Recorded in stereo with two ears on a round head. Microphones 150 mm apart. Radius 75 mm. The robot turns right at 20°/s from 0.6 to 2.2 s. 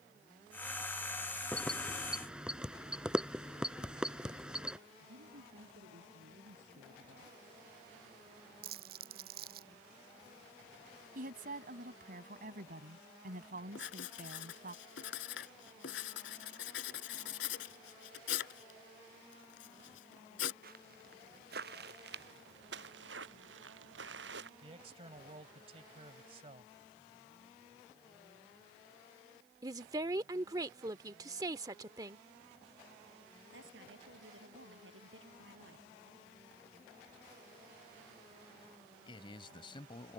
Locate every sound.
1.5 s keys jangling: 10° left (ahead or behind); by 4.8 s 5° right (ahead or behind)
5.0 s a woman speaking: 80° right
8.6 s crumpling: 65° right (ahead or behind)
11.2 s a woman speaking: 55° right (ahead or behind)
13.8 s writing: 75° left (ahead or behind)
20.6 s footsteps: 60° right (ahead or behind); by 24.5 s 75° right (ahead or behind)
24.6 s a man speaking: 35° right (ahead or behind)
29.6 s a woman speaking: 20° right (ahead or behind)
33.5 s a woman speaking: 80° right
39.1 s a man speaking: 30° left (ahead or behind)